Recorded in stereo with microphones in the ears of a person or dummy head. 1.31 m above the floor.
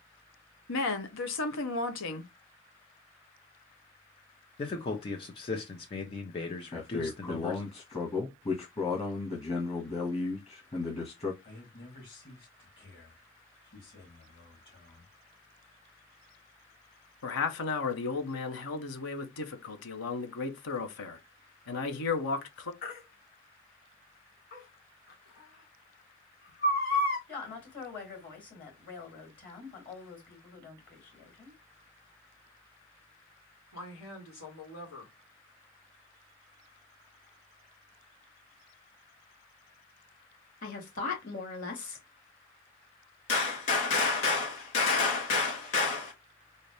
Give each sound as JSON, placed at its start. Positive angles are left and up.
{"t": 0.7, "sound": "a woman speaking", "side_deg": 70, "distance_m": 0.7}
{"t": 4.6, "sound": "a man speaking", "side_deg": 30, "distance_m": 0.8}
{"t": 6.7, "sound": "a man speaking", "side_deg": 25, "distance_m": 1.4}
{"t": 11.4, "sound": "a man speaking", "side_deg": 45, "distance_m": 2.5}
{"t": 17.2, "sound": "a man speaking", "side_deg": 70, "distance_m": 0.5}
{"t": 22.8, "sound": "a baby crying", "side_deg": 65, "distance_m": 1.1}
{"t": 27.3, "sound": "a woman speaking", "side_deg": 45, "distance_m": 2.5}
{"t": 33.7, "sound": "a woman speaking", "side_deg": 80, "distance_m": 1.6}
{"t": 40.6, "sound": "a woman speaking", "side_deg": 50, "distance_m": 1.2}
{"t": 43.3, "sound": "a gunshot", "side_deg": 45, "distance_m": 1.1}